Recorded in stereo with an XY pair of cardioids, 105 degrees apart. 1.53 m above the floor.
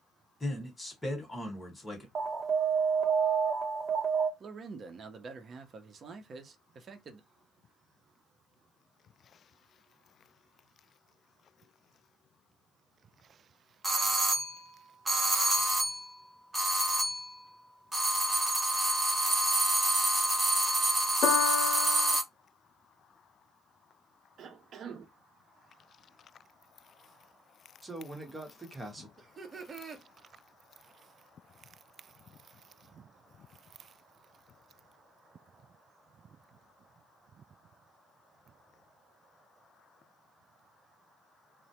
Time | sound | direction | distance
0.4 | a man speaking | 15° left | 1.3 m
2.1 | an alarm | 35° right | 0.9 m
4.4 | a man speaking | 50° right | 0.6 m
13.8 | a doorbell | 20° right | 0.7 m
15.3 | a doorbell | 25° right | 1.1 m
21.2 | a piano | 70° left | 0.5 m
24.4 | a cough | 65° right | 0.6 m
27.8 | a man speaking | 20° right | 0.9 m
29.2 | laughter | 35° right | 0.8 m